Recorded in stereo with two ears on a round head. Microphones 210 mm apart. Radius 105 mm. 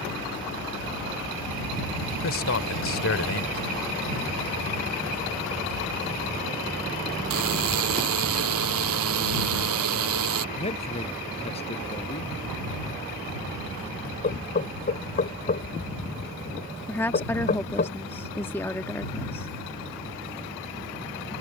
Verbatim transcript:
Chris stopped and stared at Amos. Eventually, that's good, Bobby. Perhaps utter hopelessness is the outer darkness.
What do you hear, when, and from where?
2.2 s a man speaking: 60° left (ahead or behind)
7.3 s a buzzer: 70° right (ahead or behind)
10.6 s a man speaking: 25° left (ahead or behind)
14.2 s knocking: 40° left (ahead or behind)
16.9 s a woman speaking: 10° left (ahead or behind)